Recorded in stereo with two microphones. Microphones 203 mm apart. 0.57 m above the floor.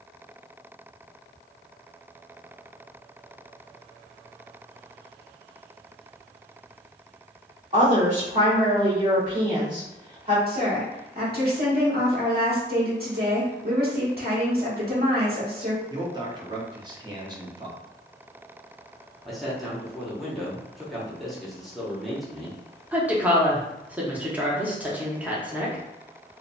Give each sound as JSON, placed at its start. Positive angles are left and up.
{"t": 7.7, "sound": "a woman speaking", "side_deg": -40, "distance_m": 1.7}
{"t": 10.5, "sound": "a woman speaking", "side_deg": -50, "distance_m": 1.1}
{"t": 15.9, "sound": "a man speaking", "side_deg": -20, "distance_m": 0.7}
{"t": 19.2, "sound": "a man speaking", "side_deg": 0, "distance_m": 0.8}
{"t": 22.9, "sound": "a woman speaking", "side_deg": -5, "distance_m": 0.7}